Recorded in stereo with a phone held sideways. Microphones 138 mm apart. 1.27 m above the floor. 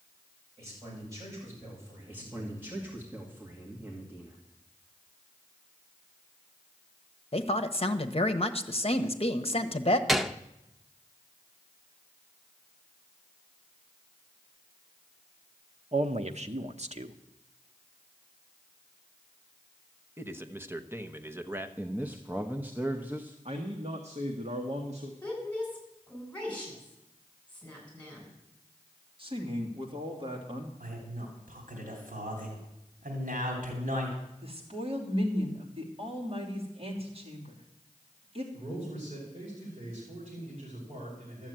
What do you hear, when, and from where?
0.6 s a man speaking: 20° right (ahead or behind), 8 m
2.1 s a man speaking: 15° right (ahead or behind), 2.5 m
7.3 s a woman speaking: 45° left (ahead or behind), 1.0 m
10.1 s a gunshot: centre (ahead or behind), 0.5 m
15.9 s a man speaking: 55° right (ahead or behind), 0.8 m
20.2 s a man speaking: 15° right (ahead or behind), 1.0 m
21.8 s a man speaking: 10° right (ahead or behind), 0.8 m
23.4 s a man speaking: 55° right (ahead or behind), 1.4 m
25.2 s a woman speaking: 10° left (ahead or behind), 6.5 m
29.2 s a man speaking: 40° right (ahead or behind), 2.5 m
30.8 s a man speaking: 75° right (ahead or behind), 3 m
34.4 s a woman speaking: 45° right (ahead or behind), 3 m
38.5 s a man speaking: 50° right (ahead or behind), 6 m